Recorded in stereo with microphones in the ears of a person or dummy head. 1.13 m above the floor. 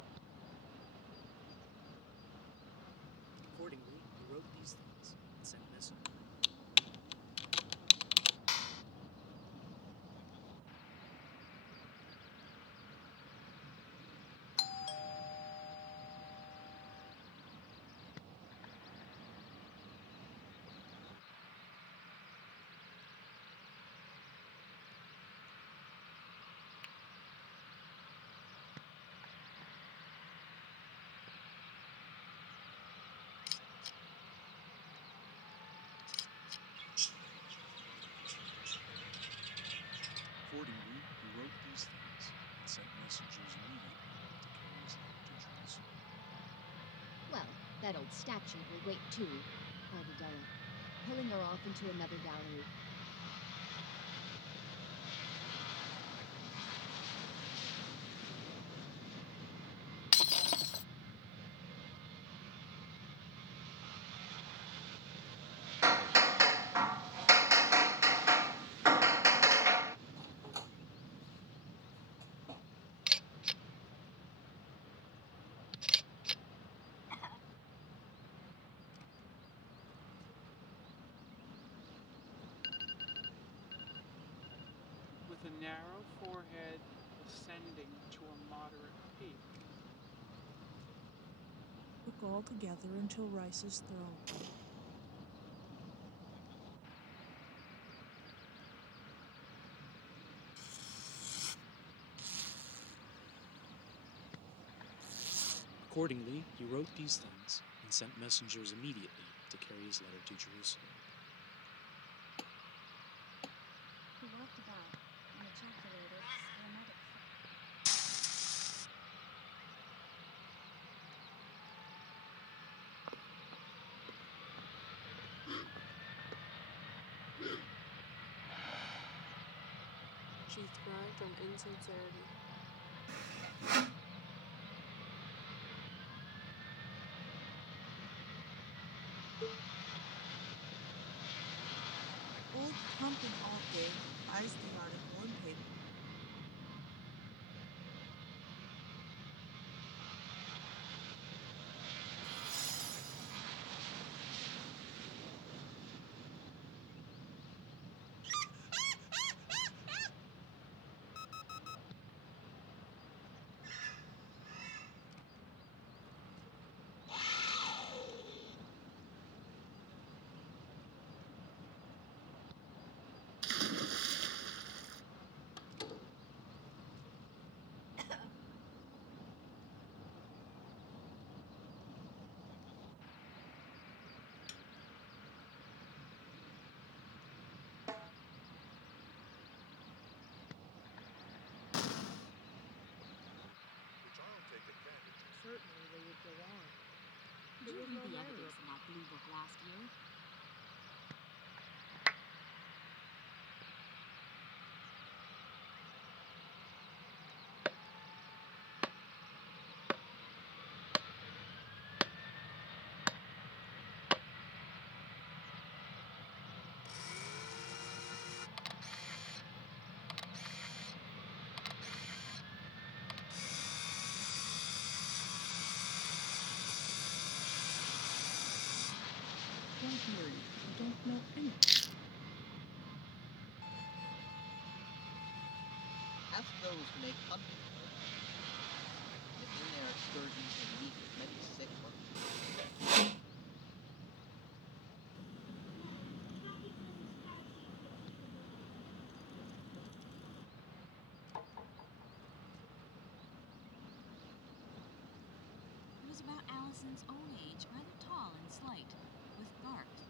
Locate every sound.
3.5 s a man speaking: 65° right (ahead or behind)
6.0 s typing on a keyboard: 30° left (ahead or behind)
8.5 s a clap: 35° left (ahead or behind)
14.6 s a doorbell: 30° left (ahead or behind)
26.8 s a finger snap: 10° left (ahead or behind)
33.5 s a camera shutter: 50° left (ahead or behind)
36.8 s a bird: 40° right (ahead or behind)
40.4 s a man speaking: 80° right
47.3 s a woman speaking: 50° left (ahead or behind)
60.1 s breaking glass: 40° left (ahead or behind)
65.8 s hammering: 20° right (ahead or behind)
70.2 s a dog barking: 15° right (ahead or behind)
73.1 s a camera shutter: 5° right (ahead or behind)
77.1 s a cough: 15° left (ahead or behind)
82.6 s an alarm: 20° left (ahead or behind)
85.3 s a woman speaking: centre (ahead or behind)
92.1 s a woman speaking: 55° right (ahead or behind)
94.3 s an explosion: 40° right (ahead or behind)
100.6 s writing: 80° left
102.2 s a zipper: 15° right (ahead or behind)
105.8 s a man speaking: 30° left (ahead or behind)
112.4 s an alarm: 30° left (ahead or behind)
114.2 s a woman speaking: 50° right (ahead or behind)
116.2 s a cat meowing: 60° left (ahead or behind)
117.8 s frying: 65° left (ahead or behind)
123.1 s footsteps: 65° right (ahead or behind); by 126.4 s 55° right (ahead or behind)
125.5 s a whoosh: 25° left (ahead or behind)
128.4 s a whoosh: 5° left (ahead or behind)
130.5 s a woman speaking: 80° left
133.1 s sawing: 55° right (ahead or behind)
139.4 s a cowbell: 10° left (ahead or behind)
142.5 s a woman speaking: 75° right (ahead or behind)
152.2 s laughter: 40° right (ahead or behind)
158.2 s a squeak: 75° right (ahead or behind)
161.2 s an alarm clock: 75° left (ahead or behind)
163.6 s a bird: 45° right (ahead or behind)
167.1 s a scream: 30° left (ahead or behind)
173.4 s a splash: 65° right (ahead or behind)
175.6 s a door slam: 25° left (ahead or behind)
178.0 s a cough: 45° right (ahead or behind)
184.5 s a snare drum: 40° left (ahead or behind)
187.9 s a snare drum: 15° right (ahead or behind)
191.7 s an explosion: 75° left (ahead or behind)
194.0 s a man speaking: 80° right
195.3 s a woman speaking: 10° left (ahead or behind)
197.6 s a woman speaking: 25° left (ahead or behind)
202.1 s a clap: 10° right (ahead or behind)
207.7 s chopping: 10° right (ahead or behind)
216.8 s a blender: 60° left (ahead or behind)
218.6 s a camera shutter: 5° left (ahead or behind)
223.3 s hammering: 70° left (ahead or behind)
229.8 s a woman speaking: 60° left (ahead or behind)
231.6 s crumpling: centre (ahead or behind)
233.6 s a violin: 80° left
236.3 s a man speaking: 30° left (ahead or behind)
242.2 s sawing: 40° right (ahead or behind)
245.2 s a child speaking: 30° left (ahead or behind)
251.3 s tapping: 65° left (ahead or behind)
256.0 s a woman speaking: 70° left (ahead or behind)